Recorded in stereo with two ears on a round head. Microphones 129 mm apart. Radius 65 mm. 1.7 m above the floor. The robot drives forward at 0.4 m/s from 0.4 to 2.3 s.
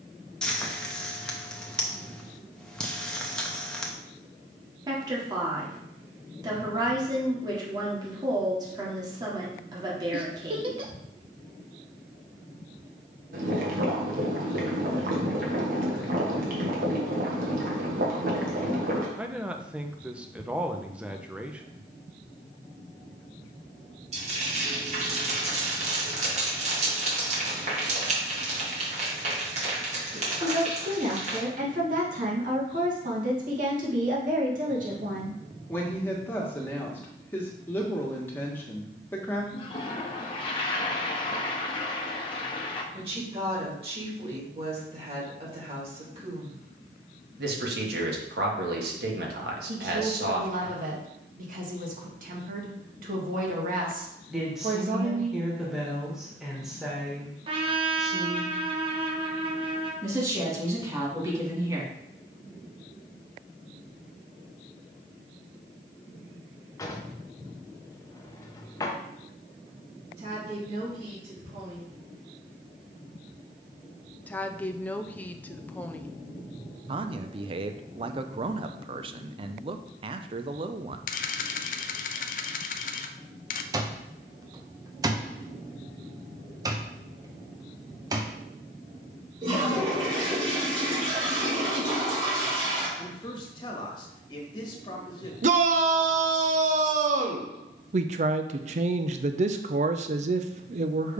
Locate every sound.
0.4 s frying: 5° left (ahead or behind), 1.0 m
4.9 s a woman speaking: 25° right (ahead or behind), 1.8 m
10.1 s a giggle: 35° right (ahead or behind), 0.8 m
13.3 s boiling: 65° right (ahead or behind), 1.6 m
19.2 s a man speaking: 10° right (ahead or behind), 0.7 m
24.1 s frying: 50° right (ahead or behind), 2 m
30.4 s a woman speaking: 60° right (ahead or behind), 2.5 m
35.7 s a woman speaking: 15° left (ahead or behind), 1.4 m
39.5 s a toilet flushing: 35° left (ahead or behind), 1.2 m
42.9 s a woman speaking: 40° right (ahead or behind), 3 m
47.4 s a man speaking: 80° right, 1.8 m
49.7 s a woman speaking: 65° right (ahead or behind), 2.0 m
54.3 s a woman speaking: centre (ahead or behind), 1.6 m
57.5 s a trumpet: 40° right (ahead or behind), 0.9 m
60.0 s a woman speaking: 25° right (ahead or behind), 2.5 m
66.8 s a drawer: 25° left (ahead or behind), 1.0 m
70.2 s a woman speaking: 40° right (ahead or behind), 3.5 m
74.3 s a woman speaking: 10° left (ahead or behind), 0.5 m
76.9 s a man speaking: 40° right (ahead or behind), 0.5 m
81.1 s a camera shutter: 60° left (ahead or behind), 0.6 m
83.7 s an alarm clock: 25° right (ahead or behind), 0.8 m
89.4 s a toilet flushing: 35° right (ahead or behind), 3 m
93.0 s a man speaking: 30° left (ahead or behind), 1.5 m
95.4 s a shout: 55° right (ahead or behind), 0.9 m
97.9 s a man speaking: 50° right (ahead or behind), 0.6 m